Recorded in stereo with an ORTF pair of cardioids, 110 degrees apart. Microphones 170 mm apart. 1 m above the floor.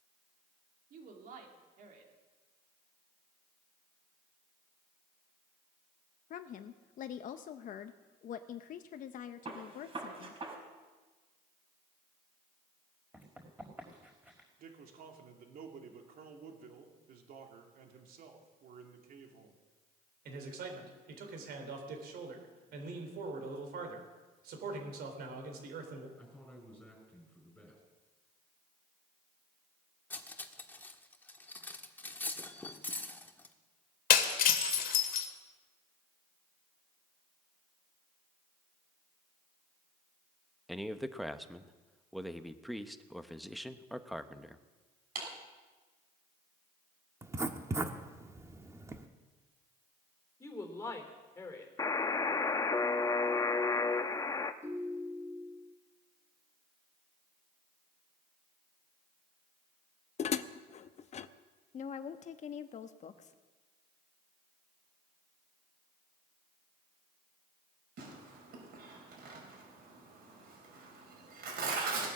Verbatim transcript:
You will like Harriet. From him, Letty also heard what increased her desire to be worth something. Dick was confident that nobody but Colonel Woodville, his daughter, and himself were in the cave home. In his excitement, he took his hand off Dick's shoulder and leaned forward a little farther, supporting himself now against the earth and... I thought I was acting for the best. Any of the craftsmen, whether he be priest or physician or carpenter. You will like Harriet. No, I won't take any of those books.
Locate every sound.
0.9 s a woman speaking: 60° right, 3 m
6.3 s a woman speaking: 55° left, 0.7 m
9.4 s a gunshot: 35° right, 4.5 m
13.1 s running footsteps: 10° right, 5.5 m
14.6 s a man speaking: 60° right, 2.5 m
20.2 s a man speaking: 70° right, 3.5 m
26.2 s a man speaking: 5° left, 4.5 m
30.1 s cutlery clinking: 10° left, 1.3 m
34.1 s breaking glass: 60° left, 1.9 m
40.7 s a man speaking: straight ahead, 0.9 m
45.1 s a clap: 60° right, 6 m
47.2 s writing: 15° right, 1.1 m
50.4 s a woman speaking: 20° left, 3 m
51.8 s a buzzer: 20° left, 0.8 m
54.6 s a ringtone: 15° left, 3.5 m
60.2 s dishes clattering: 40° left, 0.7 m
61.7 s a woman speaking: 45° left, 1.2 m
68.0 s tearing paper: 65° right, 5.5 m